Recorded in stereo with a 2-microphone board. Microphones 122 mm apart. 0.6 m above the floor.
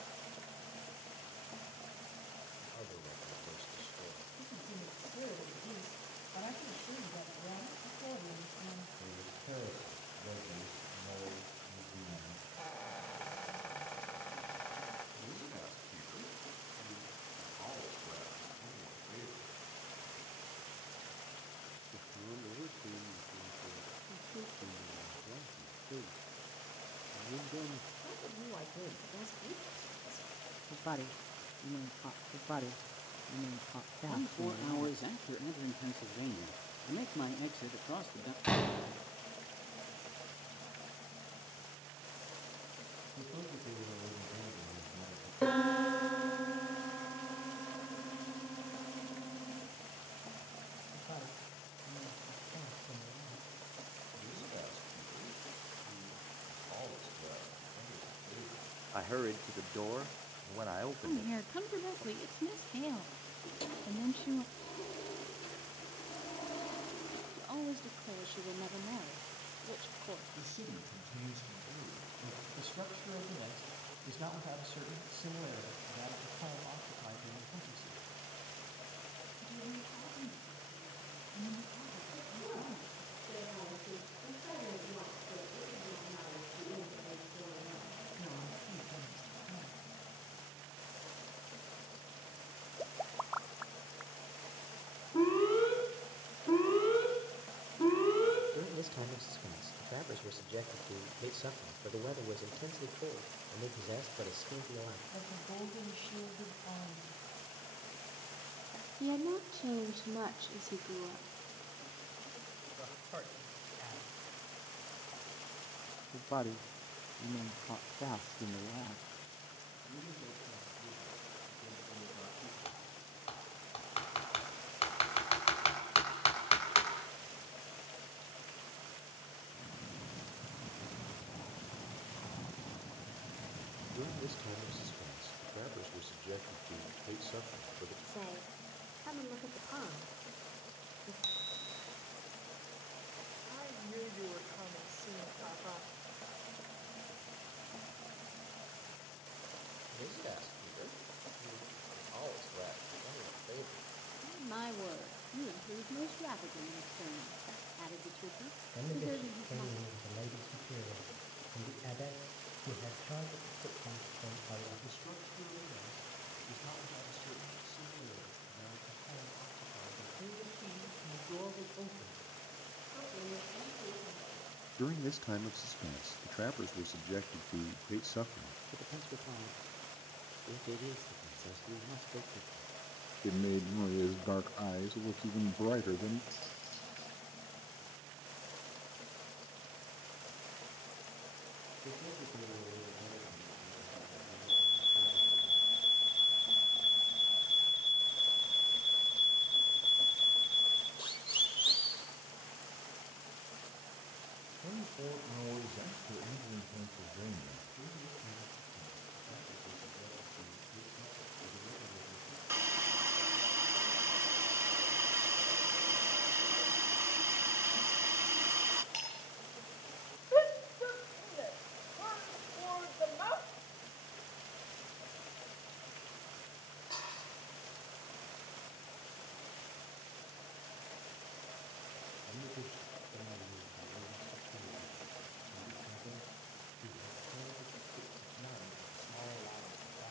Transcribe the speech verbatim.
I'll do like a place to store. You can see it's clear with these, but I can assure you that granite facility is in the terrace bedrooms, no room. We have here, I mean, all of that, one of my favorites. The town overseeing is like a system of Washington State. We've done. How would you like this? That's beautiful. His body remains hot. His body remains hot. Fast. Four hours after entering Pennsylvania, I make my exit across the belt. Suppose that they would already abandoned his medical. His body remains hot. Fast in the lab. This gas heater, I mean, the tallest gas, one of my favorites. I hurried to the door, and when I opened it... Come here, come directly. It's Miss Hale. And then she went... She always declares she will never marry, which, of course... The city contains an area. Look, the structure of the nest is not without a certain similarity to that of the home occupied during the hunting season. But we are in speculation. I mean, we are open. Well, then Allison, I'm saying at once that it would not matter to anyone what's going on. No, I'm afraid that is the point. During this time of suspense, the trappers were subjected to great suffering, for the weather was intensely cold, and they possessed but a scanty allowance. Like a golden shielded armor. He had not changed much as he grew up. The heart of the cat. His body remains hot fast in the lab. Reading bedtime sleeping. You kids bring your coffee? During this time of suspense, the trappers were subjected to great suffering for the... Say, come and look at the pond. I knew you were coming soon, Papa. This gas heater, I mean, the tallest gas, if anyone favored. On my word, you improved most rapidly in externals, added the trooper. Then the bishop came in with a lady superior, and the abbess, who had charge of the kitchen, came forward. The structure of the nest is not without a certain similarity to that of the home occupied during... There was a key, and the door was opened. Something which any fool can make. During this time of suspense, the trappers were subjected to great suffering. But the prince replied, if it is the princess, we must go quickly. It made Maria's dark eyes look even brighter than... Suppose that they were already married and would never have that beautiful and stable children. Twenty-four hours after entering Pennsylvania. During this time of suspense, the trappers were subjected to great suffering, for the weather was intense. Mister Peanut, turn toward the mouse. Then the bishop came in with a lady superior, and the abbess, who had charge of the kitchen. None of the smaller lodgings in Boston.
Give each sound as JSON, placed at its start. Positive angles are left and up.
{"t": 2.6, "sound": "a man speaking", "side_deg": 60, "distance_m": 2.0}
{"t": 4.4, "sound": "a woman speaking", "side_deg": 75, "distance_m": 4.0}
{"t": 9.0, "sound": "a man speaking", "side_deg": -70, "distance_m": 4.5}
{"t": 12.6, "sound": "a squeak", "side_deg": 15, "distance_m": 1.8}
{"t": 15.2, "sound": "a man speaking", "side_deg": -15, "distance_m": 5.0}
{"t": 21.9, "sound": "a man speaking", "side_deg": -35, "distance_m": 0.9}
{"t": 28.0, "sound": "a woman speaking", "side_deg": 20, "distance_m": 2.5}
{"t": 30.7, "sound": "a woman speaking", "side_deg": 25, "distance_m": 0.9}
{"t": 32.3, "sound": "a woman speaking", "side_deg": 5, "distance_m": 0.6}
{"t": 34.1, "sound": "a man speaking", "side_deg": 45, "distance_m": 0.9}
{"t": 38.4, "sound": "a door slam", "side_deg": 10, "distance_m": 3.0}
{"t": 43.2, "sound": "a man speaking", "side_deg": -55, "distance_m": 3.5}
{"t": 45.4, "sound": "a piano", "side_deg": 10, "distance_m": 3.0}
{"t": 50.9, "sound": "a woman speaking", "side_deg": 65, "distance_m": 2.5}
{"t": 54.1, "sound": "a man speaking", "side_deg": -75, "distance_m": 3.5}
{"t": 58.9, "sound": "a man speaking", "side_deg": -25, "distance_m": 0.7}
{"t": 61.0, "sound": "a woman speaking", "side_deg": 15, "distance_m": 0.9}
{"t": 63.4, "sound": "keys jangling", "side_deg": 55, "distance_m": 7.0}
{"t": 67.3, "sound": "a woman speaking", "side_deg": -45, "distance_m": 1.1}
{"t": 70.3, "sound": "a man speaking", "side_deg": -85, "distance_m": 5.0}
{"t": 72.6, "sound": "a man speaking", "side_deg": -55, "distance_m": 3.5}
{"t": 79.4, "sound": "a woman speaking", "side_deg": 50, "distance_m": 7.5}
{"t": 82.1, "sound": "a woman speaking", "side_deg": 0, "distance_m": 8.5}
{"t": 88.2, "sound": "a woman speaking", "side_deg": 35, "distance_m": 5.5}
{"t": 92.8, "sound": "a pop", "side_deg": 0, "distance_m": 0.6}
{"t": 95.1, "sound": "an alarm", "side_deg": 40, "distance_m": 7.5}
{"t": 98.5, "sound": "a man speaking", "side_deg": -45, "distance_m": 1.9}
{"t": 105.1, "sound": "a woman speaking", "side_deg": 55, "distance_m": 3.0}
{"t": 109.0, "sound": "a woman speaking", "side_deg": -35, "distance_m": 1.5}
{"t": 112.8, "sound": "a man speaking", "side_deg": -15, "distance_m": 3.0}
{"t": 116.1, "sound": "a woman speaking", "side_deg": 30, "distance_m": 0.8}
{"t": 119.8, "sound": "a man speaking", "side_deg": 35, "distance_m": 7.5}
{"t": 122.7, "sound": "typing on a keyboard", "side_deg": 65, "distance_m": 3.5}
{"t": 129.5, "sound": "snoring", "side_deg": 40, "distance_m": 1.9}
{"t": 133.9, "sound": "a man speaking", "side_deg": -55, "distance_m": 2.5}
{"t": 138.0, "sound": "a woman speaking", "side_deg": -5, "distance_m": 2.0}
{"t": 141.2, "sound": "a bicycle bell", "side_deg": -30, "distance_m": 2.0}
{"t": 143.5, "sound": "a woman speaking", "side_deg": -30, "distance_m": 2.0}
{"t": 149.9, "sound": "a man speaking", "side_deg": -45, "distance_m": 2.5}
{"t": 154.2, "sound": "a woman speaking", "side_deg": 5, "distance_m": 1.4}
{"t": 158.8, "sound": "a man speaking", "side_deg": 10, "distance_m": 3.0}
{"t": 164.8, "sound": "a man speaking", "side_deg": 60, "distance_m": 5.5}
{"t": 170.2, "sound": "a man speaking", "side_deg": -5, "distance_m": 3.0}
{"t": 172.9, "sound": "a woman speaking", "side_deg": 0, "distance_m": 6.5}
{"t": 174.8, "sound": "a man speaking", "side_deg": 30, "distance_m": 0.6}
{"t": 178.7, "sound": "a man speaking", "side_deg": -60, "distance_m": 1.1}
{"t": 183.2, "sound": "a man speaking", "side_deg": 40, "distance_m": 0.7}
{"t": 186.3, "sound": "cutlery clinking", "side_deg": 25, "distance_m": 7.5}
{"t": 191.8, "sound": "a man speaking", "side_deg": -75, "distance_m": 7.5}
{"t": 194.5, "sound": "a fire alarm", "side_deg": 45, "distance_m": 2.0}
{"t": 201.0, "sound": "a siren", "side_deg": 45, "distance_m": 3.0}
{"t": 204.6, "sound": "a man speaking", "side_deg": -60, "distance_m": 1.9}
{"t": 207.8, "sound": "a man speaking", "side_deg": 60, "distance_m": 5.5}
{"t": 212.5, "sound": "a hiss", "side_deg": -25, "distance_m": 0.5}
{"t": 218.9, "sound": "breaking glass", "side_deg": 90, "distance_m": 6.5}
{"t": 220.3, "sound": "a shout", "side_deg": 25, "distance_m": 1.1}
{"t": 226.9, "sound": "dishes clattering", "side_deg": 40, "distance_m": 7.5}
{"t": 232.3, "sound": "a man speaking", "side_deg": -75, "distance_m": 7.0}
{"t": 238.4, "sound": "a man speaking", "side_deg": 75, "distance_m": 4.0}